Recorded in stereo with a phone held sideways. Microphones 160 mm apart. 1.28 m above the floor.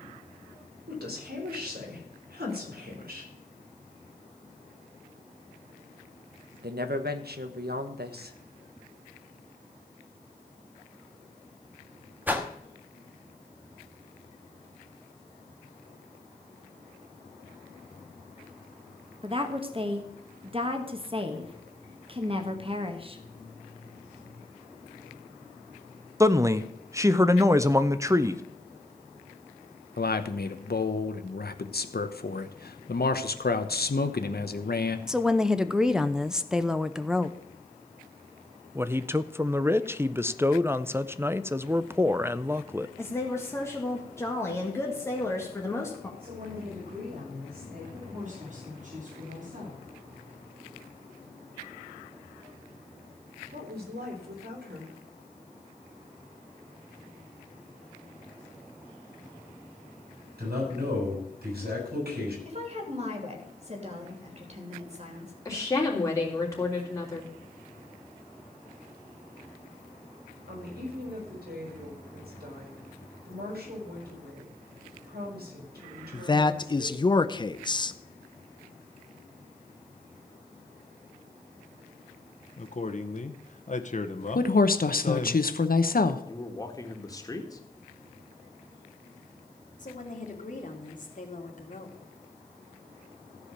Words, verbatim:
What does Hamish say? Handsome Hamish. They never venture beyond this. For that which they died to save can never perish. Suddenly, she heard a noise among the trees. Calliope made a bold and rapid spurt for it, the marshal's crowd smoking him as he ran. So when they had agreed on this, they lowered the rope. What he took from the rich, he bestowed on such knights as were poor and luckless. As they were sociable, jolly, and good sailors for the most part. So when they had agreed on this, they of course have some to choose for myself. What was life without her? Do not know the exact location. If I had my way, said Dolly after ten minutes' silence. A sham wedding, retorted another. On the evening of the day that Prince died, Marshal went away, promising to return. That is your case. Accordingly, I cheered him up. What horse dost thou choose for thyself? We were walking in the streets. So when they had agreed on this, they lowered the rope.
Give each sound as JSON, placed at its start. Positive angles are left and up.
{"t": 0.9, "sound": "a woman speaking", "side_deg": -90, "distance_m": 4.0}
{"t": 6.6, "sound": "a woman speaking", "side_deg": -85, "distance_m": 1.1}
{"t": 12.3, "sound": "a whoosh", "side_deg": -10, "distance_m": 1.1}
{"t": 19.2, "sound": "a woman speaking", "side_deg": -35, "distance_m": 1.2}
{"t": 26.2, "sound": "a man speaking", "side_deg": -20, "distance_m": 0.5}
{"t": 30.0, "sound": "a man speaking", "side_deg": 80, "distance_m": 1.0}
{"t": 35.1, "sound": "a woman speaking", "side_deg": -5, "distance_m": 0.6}
{"t": 38.8, "sound": "a man speaking", "side_deg": -15, "distance_m": 0.5}
{"t": 43.0, "sound": "a woman speaking", "side_deg": 15, "distance_m": 1.8}
{"t": 46.2, "sound": "a woman speaking", "side_deg": -75, "distance_m": 8.0}
{"t": 47.9, "sound": "a woman speaking", "side_deg": -55, "distance_m": 4.0}
{"t": 53.5, "sound": "a woman speaking", "side_deg": -85, "distance_m": 3.5}
{"t": 60.4, "sound": "a man speaking", "side_deg": -80, "distance_m": 7.0}
{"t": 62.5, "sound": "a woman speaking", "side_deg": -45, "distance_m": 3.0}
{"t": 65.5, "sound": "a woman speaking", "side_deg": 20, "distance_m": 3.0}
{"t": 70.5, "sound": "a woman speaking", "side_deg": -85, "distance_m": 6.0}
{"t": 76.1, "sound": "a man speaking", "side_deg": 30, "distance_m": 0.7}
{"t": 82.6, "sound": "a man speaking", "side_deg": 50, "distance_m": 1.1}
{"t": 84.3, "sound": "a woman speaking", "side_deg": 65, "distance_m": 0.9}
{"t": 86.3, "sound": "a man speaking", "side_deg": 20, "distance_m": 1.6}
{"t": 89.8, "sound": "a woman speaking", "side_deg": 55, "distance_m": 2.5}